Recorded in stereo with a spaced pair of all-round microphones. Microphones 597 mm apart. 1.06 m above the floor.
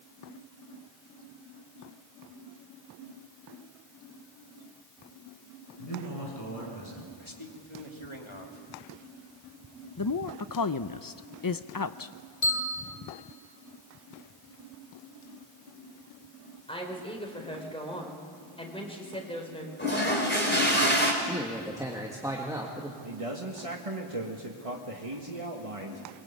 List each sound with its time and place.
5.8 s a man speaking: 90° left, 9.5 m; by 7.1 s 85° left, 9.5 m
7.2 s a man speaking: 55° left (ahead or behind), 3 m
10.0 s a woman speaking: 40° left (ahead or behind), 0.6 m
12.4 s a bell: 50° left (ahead or behind), 2.5 m
16.7 s a woman speaking: 10° left (ahead or behind), 4.5 m
19.8 s a toilet flushing: 20° left (ahead or behind), 4 m
21.2 s a man speaking: 5° right (ahead or behind), 1.9 m
23.0 s a man speaking: 70° right (ahead or behind), 2.0 m